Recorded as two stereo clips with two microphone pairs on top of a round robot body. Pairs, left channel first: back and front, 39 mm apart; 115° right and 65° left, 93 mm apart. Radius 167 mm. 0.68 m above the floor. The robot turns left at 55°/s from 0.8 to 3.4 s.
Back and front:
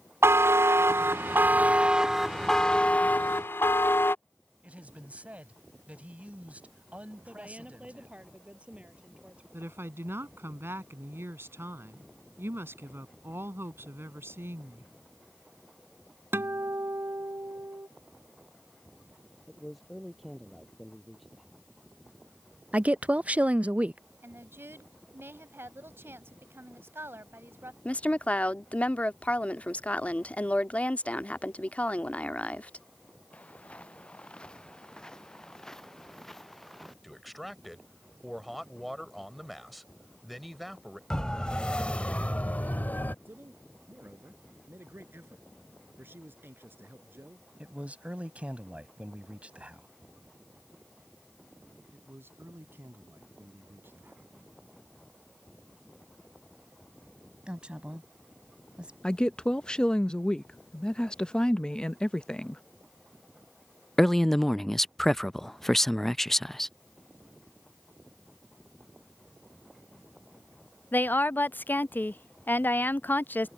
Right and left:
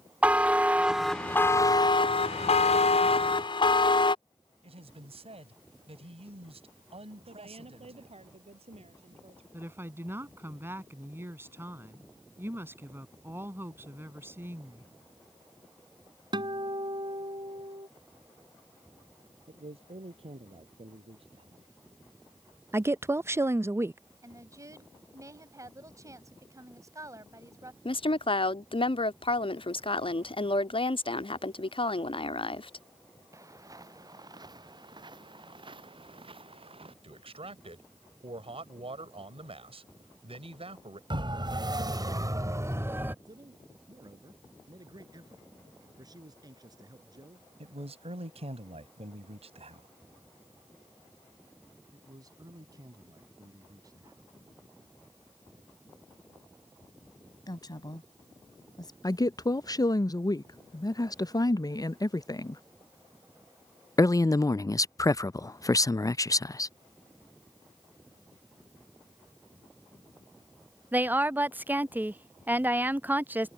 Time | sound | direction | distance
0.2 | a buzzer | 10° right | ?
4.6 | a man speaking | 50° left | ?
7.3 | a woman speaking | 55° left | ?
9.5 | a woman speaking | 5° right | ?
16.3 | a guitar | 20° left | ?
19.5 | a man speaking | 85° left | ?
22.7 | a woman speaking | 5° left | ?
24.2 | a woman speaking | 5° left | ?
27.9 | a woman speaking | 125° right | ?
33.3 | footsteps | 120° left | ?
37.0 | a man speaking | 85° left | ?
41.1 | a siren | 100° left | ?
43.2 | a man speaking | 15° left | ?
47.6 | a man speaking | 50° left | ?
51.9 | a man speaking | 10° left | ?
57.5 | a woman speaking | 70° right | ?
59.0 | a woman speaking | 110° right | ?
64.0 | a man speaking | 90° right | ?
70.9 | a woman speaking | 140° left | ?